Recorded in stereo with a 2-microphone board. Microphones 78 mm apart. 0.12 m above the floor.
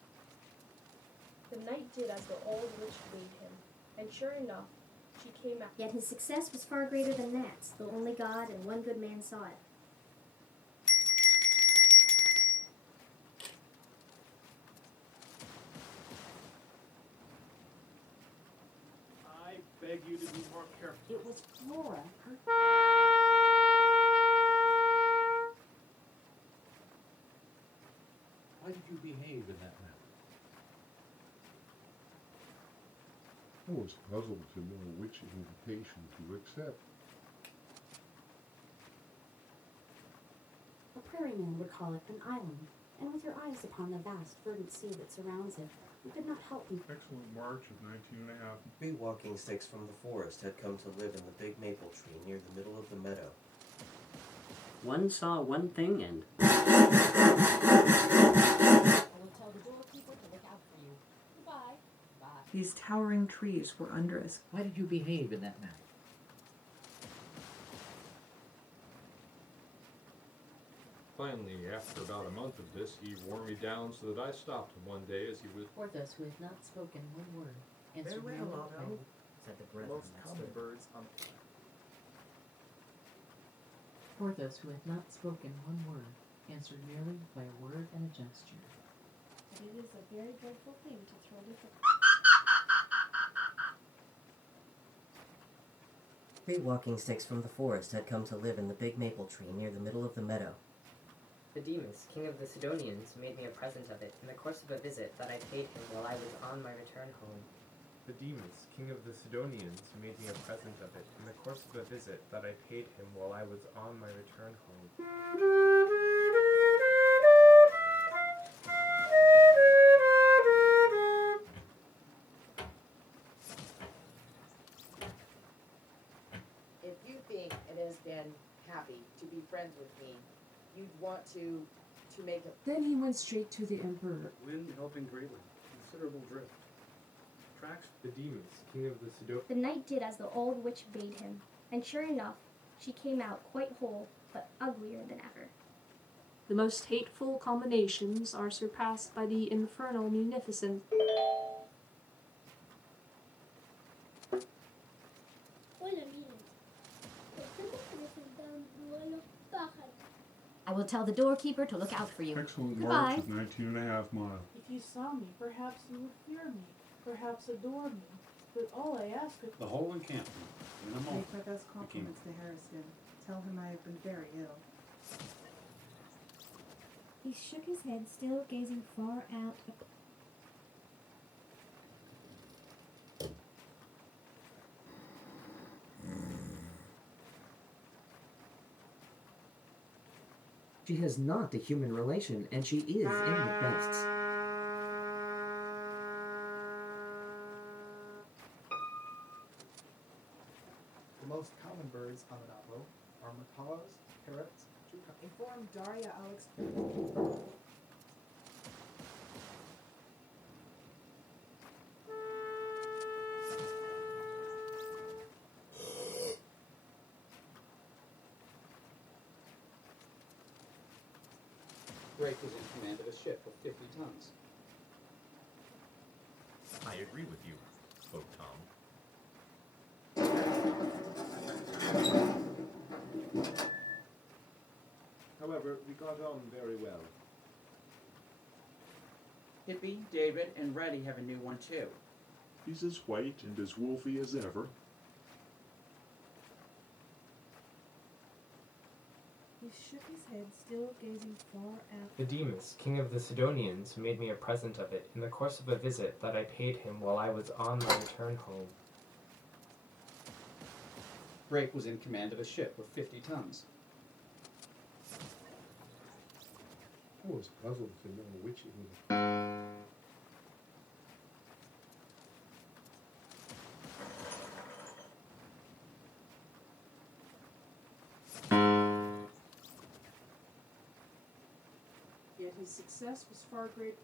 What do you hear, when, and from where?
1.5 s a woman speaking: 40° right (ahead or behind), 2.5 m
5.8 s a woman speaking: 25° right (ahead or behind), 2.0 m
10.9 s a bell: 10° left (ahead or behind), 0.9 m
13.4 s a camera shutter: 5° left (ahead or behind), 1.1 m
19.2 s a man speaking: 15° left (ahead or behind), 1.6 m
21.1 s a woman speaking: 20° right (ahead or behind), 1.4 m
22.5 s a trumpet: 5° right (ahead or behind), 0.6 m
28.6 s a man speaking: 50° left (ahead or behind), 3 m
33.7 s a man speaking: 15° right (ahead or behind), 1.6 m
37.4 s a finger snap: 25° right (ahead or behind), 1.3 m
41.0 s a woman speaking: 40° right (ahead or behind), 2.5 m
46.9 s a man speaking: 30° left (ahead or behind), 1.4 m
48.8 s a man speaking: 35° left (ahead or behind), 2.5 m
54.8 s a man speaking: 20° left (ahead or behind), 1.2 m
56.4 s sawing: 25° right (ahead or behind), 1.8 m
59.1 s a woman speaking: 65° left (ahead or behind), 3 m
62.5 s a woman speaking: 25° left (ahead or behind), 1.1 m
64.5 s a man speaking: 15° right (ahead or behind), 2 m
71.2 s a man speaking: 10° left (ahead or behind), 1.7 m
75.8 s a woman speaking: 25° right (ahead or behind), 2 m
78.0 s a man speaking: 25° right (ahead or behind), 1.7 m
79.8 s a man speaking: 35° left (ahead or behind), 1.4 m
81.2 s a camera shutter: 45° right (ahead or behind), 0.8 m
84.2 s a woman speaking: 15° right (ahead or behind), 2 m
89.5 s a woman speaking: 25° right (ahead or behind), 3 m
91.8 s a scream: 20° right (ahead or behind), 1.3 m
96.5 s a man speaking: 40° right (ahead or behind), 1.6 m
101.5 s a man speaking: 35° left (ahead or behind), 2 m
108.1 s a man speaking: 25° right (ahead or behind), 1.2 m
115.0 s a flute: 30° right (ahead or behind), 0.9 m
121.5 s a cupboard door: 75° left (ahead or behind), 2.5 m
126.8 s a woman speaking: 45° left (ahead or behind), 2.5 m
132.7 s a woman speaking: 45° right (ahead or behind), 1.7 m
134.4 s a man speaking: 30° left (ahead or behind), 1.6 m
138.0 s a man speaking: 20° right (ahead or behind), 1.7 m
139.5 s a woman speaking: 5° right (ahead or behind), 1.8 m
146.5 s a woman speaking: 5° left (ahead or behind), 1.1 m
150.9 s a ringtone: 35° left (ahead or behind), 1.9 m
154.3 s a thud: 55° right (ahead or behind), 1.5 m
155.8 s a child speaking: 35° right (ahead or behind), 1.5 m
160.7 s a woman speaking: 5° right (ahead or behind), 1.1 m
162.3 s a man speaking: 45° left (ahead or behind), 1.7 m
164.5 s a woman speaking: 40° left (ahead or behind), 2.5 m
169.6 s a man speaking: 45° right (ahead or behind), 2.5 m
171.1 s a woman speaking: 25° right (ahead or behind), 1.2 m
177.2 s a woman speaking: 30° left (ahead or behind), 2 m
179.8 s a drawer: 60° right (ahead or behind), 0.7 m
184.9 s snoring: 25° left (ahead or behind), 0.8 m
190.9 s a man speaking: 20° left (ahead or behind), 2 m
193.0 s a trumpet: 45° right (ahead or behind), 1.7 m
198.7 s a piano: 20° left (ahead or behind), 0.8 m
201.2 s a man speaking: 45° left (ahead or behind), 2 m
205.2 s a woman speaking: 25° left (ahead or behind), 2 m
206.6 s knocking: 10° left (ahead or behind), 1.8 m
212.1 s a trumpet: 45° left (ahead or behind), 2.5 m
215.7 s breathing: 25° left (ahead or behind), 1.3 m
222.2 s a man speaking: 55° left (ahead or behind), 2.5 m
226.8 s a man speaking: 10° right (ahead or behind), 1.2 m
230.2 s a sliding door: 50° left (ahead or behind), 1.4 m
235.4 s a man speaking: 20° left (ahead or behind), 1.3 m
239.7 s a woman speaking: 45° left (ahead or behind), 1.6 m
242.7 s a man speaking: centre (ahead or behind), 1.4 m
249.6 s a woman speaking: 25° left (ahead or behind), 2 m
252.2 s a man speaking: 35° left (ahead or behind), 3 m
257.8 s a door slam: 55° left (ahead or behind), 2.5 m
261.5 s a man speaking: 50° left (ahead or behind), 2 m
267.2 s a man speaking: 20° right (ahead or behind), 2.5 m
269.1 s a piano: 45° left (ahead or behind), 1.1 m
273.9 s a rattle: 30° left (ahead or behind), 1.8 m
278.5 s a piano: 30° right (ahead or behind), 1.5 m
282.4 s a woman speaking: 35° right (ahead or behind), 1.9 m